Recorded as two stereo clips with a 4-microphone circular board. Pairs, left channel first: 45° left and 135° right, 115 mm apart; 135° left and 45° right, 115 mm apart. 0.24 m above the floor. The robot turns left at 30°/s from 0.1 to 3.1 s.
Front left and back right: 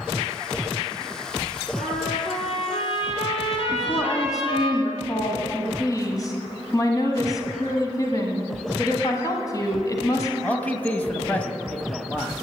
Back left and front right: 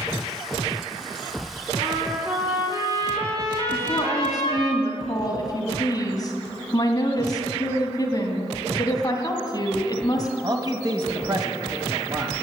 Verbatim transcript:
Before I explain the call and please, my notice clearly given that if I helped you, it must... I'll keep these for the present if you don't mind.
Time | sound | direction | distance
1.8 | a trumpet | 50° left | 3 m
3.7 | a woman speaking | 90° left | 2 m
10.4 | a man speaking | 20° right | 1.2 m